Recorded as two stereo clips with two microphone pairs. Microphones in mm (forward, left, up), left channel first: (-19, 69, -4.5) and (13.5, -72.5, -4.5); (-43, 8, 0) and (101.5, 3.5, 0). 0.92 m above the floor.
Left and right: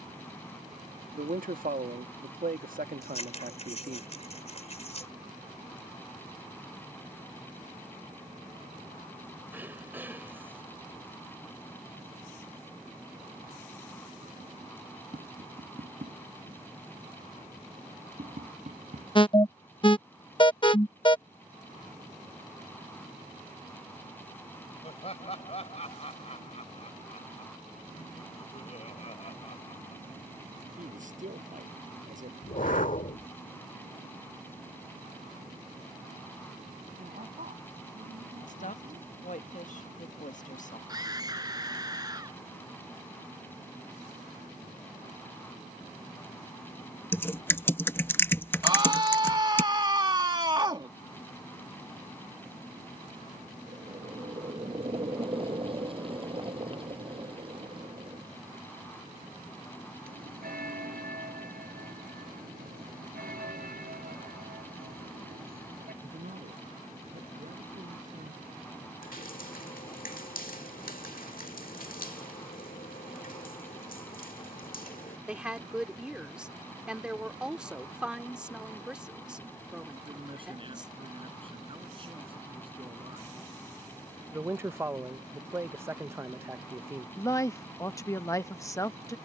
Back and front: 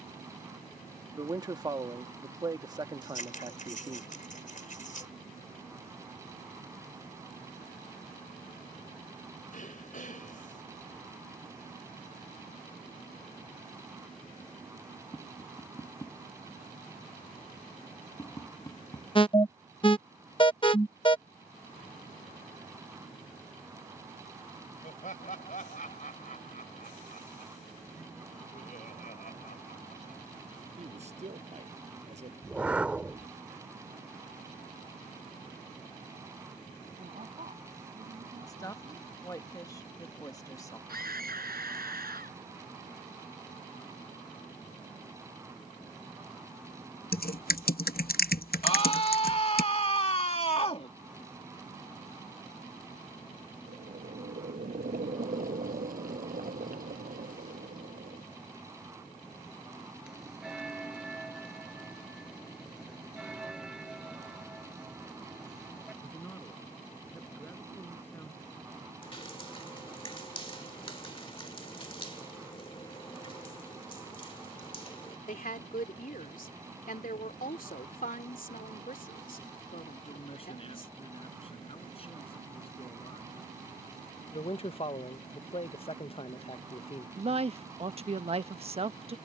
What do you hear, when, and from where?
1.1 s a man speaking: 65° right
3.0 s scissors: 145° left
9.5 s throat clearing: 155° right
15.1 s tapping: 115° right
19.1 s an alarm: 140° left
24.8 s laughter: 150° left
30.8 s a man speaking: 45° right
32.4 s a whoosh: 80° left
37.0 s a woman speaking: 45° right
38.5 s a woman speaking: 110° left
40.9 s a scream: 15° right
47.1 s typing on a keyboard: straight behind
48.6 s a scream: 135° right
53.7 s boiling: 25° right
60.1 s a bell: 90° right
66.0 s a man speaking: 105° right
69.0 s dripping: 120° left
75.3 s a woman speaking: 160° right
80.0 s a man speaking: 130° right
84.3 s a man speaking: 145° right
87.2 s a woman speaking: 40° left